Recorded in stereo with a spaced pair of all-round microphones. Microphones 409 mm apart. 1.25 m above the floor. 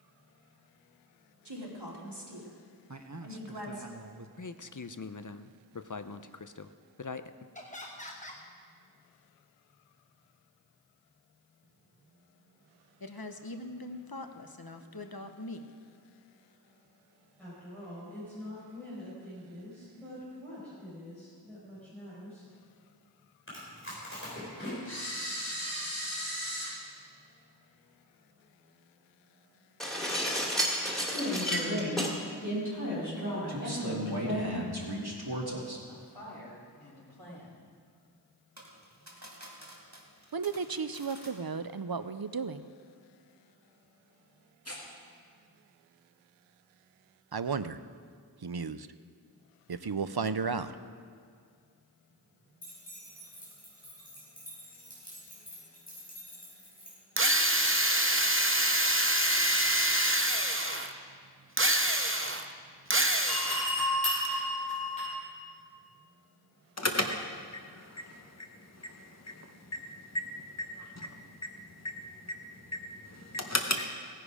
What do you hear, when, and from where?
1.4 s a woman speaking: 75° right (ahead or behind), 3 m
2.9 s a man speaking: 45° right (ahead or behind), 0.8 m
4.4 s a man speaking: 50° left (ahead or behind), 0.6 m
7.5 s laughter: 20° left (ahead or behind), 0.9 m
13.0 s a woman speaking: 60° left (ahead or behind), 0.9 m
17.4 s a woman speaking: 5° left (ahead or behind), 5 m
23.5 s chewing: 30° left (ahead or behind), 4.5 m
24.9 s a camera shutter: 30° left (ahead or behind), 6 m
29.8 s dishes clattering: centre (ahead or behind), 1.9 m
31.1 s a woman speaking: 45° left (ahead or behind), 6.5 m
33.5 s a man speaking: 65° right (ahead or behind), 2.5 m
35.9 s a woman speaking: 60° left (ahead or behind), 3.5 m
38.6 s a dropped coin: 40° right (ahead or behind), 2 m
40.3 s a woman speaking: 60° right (ahead or behind), 0.5 m
44.6 s tearing paper: 35° left (ahead or behind), 2 m
47.3 s a man speaking: 65° right (ahead or behind), 0.5 m
52.6 s keys jangling: 20° left (ahead or behind), 5.5 m
57.2 s a drill: 30° right (ahead or behind), 0.6 m
63.3 s a doorbell: 20° left (ahead or behind), 6.5 m
66.8 s an alarm: 40° left (ahead or behind), 0.9 m